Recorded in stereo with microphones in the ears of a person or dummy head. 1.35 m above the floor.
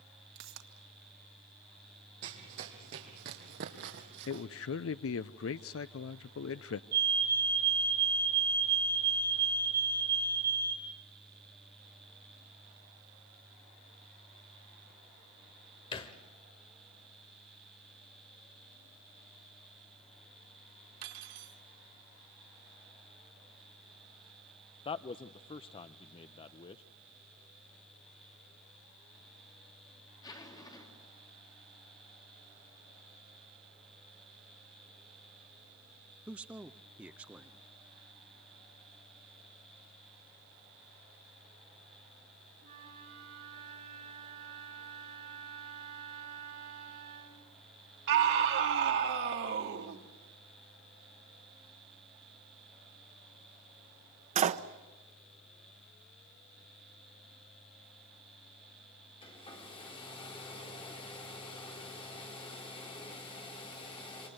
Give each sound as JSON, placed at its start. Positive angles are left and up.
{"t": 0.3, "sound": "a pop", "side_deg": -70, "distance_m": 2.0}
{"t": 2.2, "sound": "running footsteps", "side_deg": -45, "distance_m": 3.5}
{"t": 4.3, "sound": "a man speaking", "side_deg": 65, "distance_m": 0.5}
{"t": 6.9, "sound": "a fire alarm", "side_deg": -20, "distance_m": 7.0}
{"t": 15.9, "sound": "a thud", "side_deg": 25, "distance_m": 1.3}
{"t": 21.0, "sound": "cutlery clinking", "side_deg": -60, "distance_m": 2.5}
{"t": 24.9, "sound": "a man speaking", "side_deg": 25, "distance_m": 0.5}
{"t": 30.2, "sound": "a zipper", "side_deg": 20, "distance_m": 3.5}
{"t": 36.3, "sound": "a man speaking", "side_deg": -5, "distance_m": 0.5}
{"t": 42.6, "sound": "a flute", "side_deg": -45, "distance_m": 5.0}
{"t": 48.1, "sound": "a scream", "side_deg": -65, "distance_m": 3.0}
{"t": 54.4, "sound": "a door slam", "side_deg": -40, "distance_m": 0.9}
{"t": 59.2, "sound": "a hair dryer", "side_deg": 30, "distance_m": 3.5}